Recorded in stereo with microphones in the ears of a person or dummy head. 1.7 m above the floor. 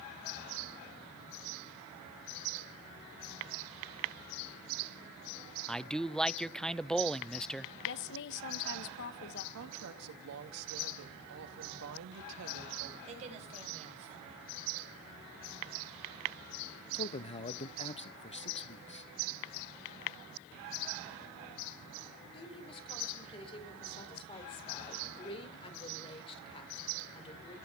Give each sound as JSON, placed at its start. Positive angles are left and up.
{"t": 5.7, "sound": "a man speaking", "side_deg": 0, "distance_m": 0.6}
{"t": 7.8, "sound": "a woman speaking", "side_deg": 65, "distance_m": 2.0}
{"t": 9.5, "sound": "a woman speaking", "side_deg": -80, "distance_m": 3.0}
{"t": 13.1, "sound": "a woman speaking", "side_deg": -40, "distance_m": 7.5}
{"t": 16.9, "sound": "a man speaking", "side_deg": 35, "distance_m": 0.8}
{"t": 22.3, "sound": "a woman speaking", "side_deg": 30, "distance_m": 4.5}